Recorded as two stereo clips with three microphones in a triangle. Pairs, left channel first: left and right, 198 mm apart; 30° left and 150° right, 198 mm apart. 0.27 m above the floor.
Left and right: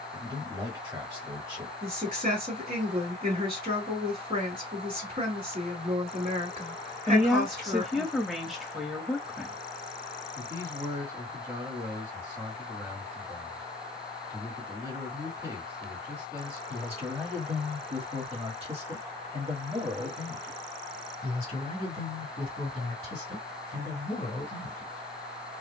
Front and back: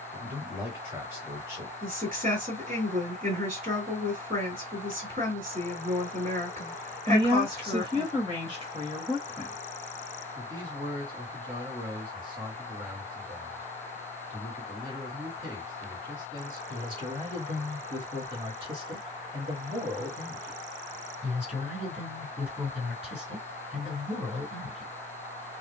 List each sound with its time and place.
0.1 s a man speaking: 95° right, 1.1 m
1.8 s a woman speaking: 125° right, 2 m
7.1 s a woman speaking: straight behind, 1.0 m
10.3 s a man speaking: 120° right, 1.4 m
16.7 s a man speaking: 110° right, 1.3 m
21.2 s a man speaking: 125° left, 2.5 m